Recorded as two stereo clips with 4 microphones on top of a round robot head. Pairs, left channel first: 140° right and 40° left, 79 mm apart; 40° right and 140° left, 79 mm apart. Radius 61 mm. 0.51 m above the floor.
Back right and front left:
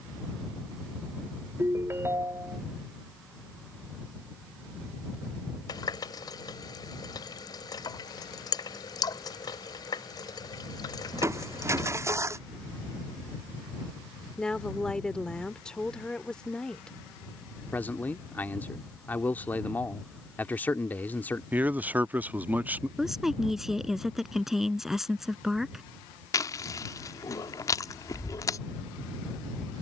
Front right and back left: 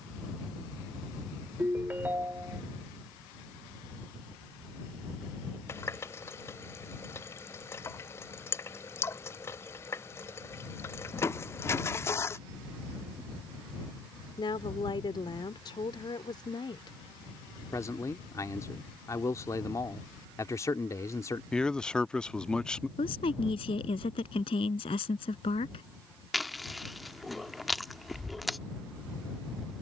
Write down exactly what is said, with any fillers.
Now the lighted lamp told her it was night. Presently, I answered, I will slay them all, after certain days and certain... Here the surface was much... Whose magnesia is it that contains essence of bark?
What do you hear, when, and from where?
1.6 s a ringtone: 80° left
5.7 s a running tap: 100° right
11.1 s crushing: 5° left
14.4 s a woman speaking: 60° right
17.7 s a man speaking: 75° right
21.5 s a man speaking: 20° left
23.0 s a woman speaking: 45° right
26.3 s chewing: 130° right